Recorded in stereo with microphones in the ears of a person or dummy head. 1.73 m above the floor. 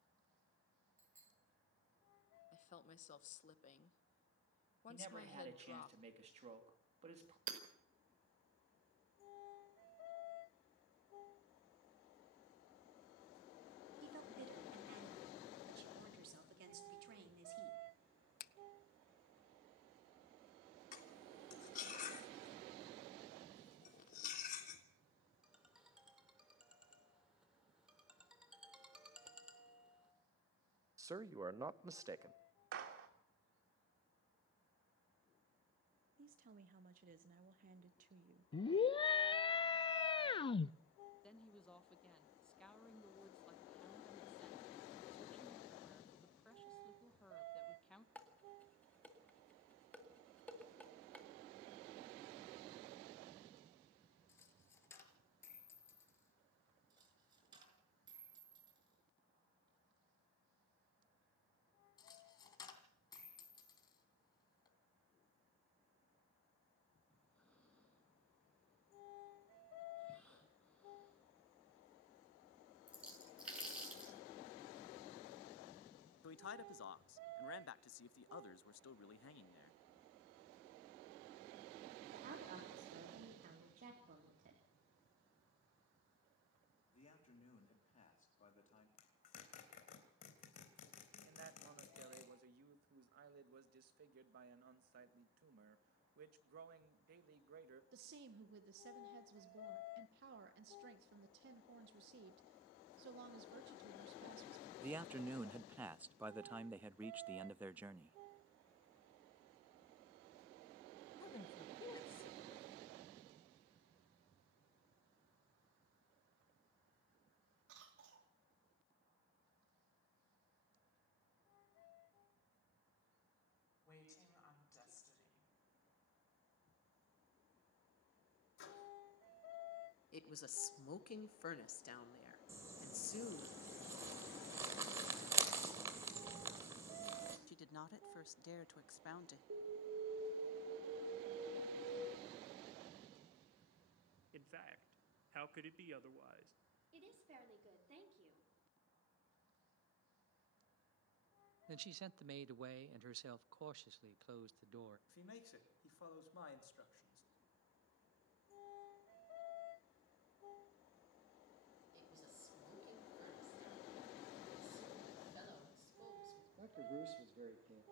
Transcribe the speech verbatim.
I felt myself slipping. Once he never had a chance dropped, to make a stroke, but his... He felt bitter and angry. She warned herself against betraying this heat. Sir, you are not mistaken. Please tell me how much it is and I will hand it to you. Then he was off again, scouring the woods like a hound on the scent, searching everywhere for the precious little herb that would count. So he tied up his ox and ran back to see if the others were still really hanging there. Out of the story, and Jack bolted. The afternoon had passed by the time... In that monastery was a youth whose eyelid was disfigured by an unsightly tumor, which, growing daily greater... The same who with the seven heads was born, and power and strength from the ten horns received, so long as virtue tumors was... The afternoon had passed by the time they had reached the end of their journey. Heaven forbid! Waiting on destiny. It was a smoking furnace down there, and soon... She did not at first dare to expound to him. In fact, how could it be otherwise? It is fairly good, thank you. Then she sent the maid away and herself cautiously closed the door. If he makes it, he follows my instructions. It was a smoking furnace down there. The fellow spoke. Doctor Bruce was very careful.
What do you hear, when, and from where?
1.0 s a bicycle bell: 15° right (ahead or behind), 9 m
2.5 s a woman speaking: 45° left (ahead or behind), 1.3 m
4.9 s a man speaking: 40° right (ahead or behind), 2.5 m
7.5 s hammering: 50° right (ahead or behind), 4.5 m
14.0 s a woman speaking: 55° right (ahead or behind), 3.5 m
18.4 s a finger snap: 55° left (ahead or behind), 0.6 m
20.9 s cutlery clinking: 55° left (ahead or behind), 3 m
25.4 s a ringtone: 5° right (ahead or behind), 2.5 m
31.0 s a man speaking: 25° right (ahead or behind), 0.7 m
32.7 s a gunshot: 60° right (ahead or behind), 2.5 m
36.2 s a woman speaking: 45° right (ahead or behind), 1.4 m
38.5 s a scream: 30° left (ahead or behind), 0.5 m
41.2 s a woman speaking: 10° left (ahead or behind), 1.6 m
48.1 s dishes clattering: 5° left (ahead or behind), 2 m
54.3 s a dropped coin: 20° left (ahead or behind), 3.5 m
56.9 s a dropped coin: 25° right (ahead or behind), 6 m
62.0 s a dropped coin: 25° left (ahead or behind), 3.5 m
67.1 s breathing: 5° left (ahead or behind), 4.5 m
72.9 s a splash: 5° right (ahead or behind), 7.5 m
76.2 s a man speaking: 75° left (ahead or behind), 0.9 m
82.0 s a woman speaking: 50° right (ahead or behind), 3 m
86.9 s a man speaking: 40° left (ahead or behind), 4 m
89.0 s a zipper: 45° left (ahead or behind), 3.5 m
91.2 s a man speaking: 60° right (ahead or behind), 1.8 m
97.9 s a woman speaking: 60° right (ahead or behind), 1.8 m
104.8 s a man speaking: 5° right (ahead or behind), 0.5 m
111.2 s a woman speaking: 20° left (ahead or behind), 1.8 m
117.7 s a cough: 70° right (ahead or behind), 4 m
123.8 s a woman speaking: 10° left (ahead or behind), 10 m
128.6 s a microwave: 65° left (ahead or behind), 3 m
130.1 s a woman speaking: 45° left (ahead or behind), 1.4 m
132.5 s crumpling: 15° right (ahead or behind), 3 m
137.5 s a woman speaking: 80° left, 0.6 m
139.5 s an alarm: 80° right, 6 m
144.3 s a man speaking: 55° right (ahead or behind), 0.9 m
146.9 s a woman speaking: 35° right (ahead or behind), 4.5 m
151.7 s a man speaking: 75° right (ahead or behind), 0.5 m
155.1 s a man speaking: 80° left, 3.5 m
161.9 s a woman speaking: 20° right (ahead or behind), 9 m
166.6 s a man speaking: 35° right (ahead or behind), 2 m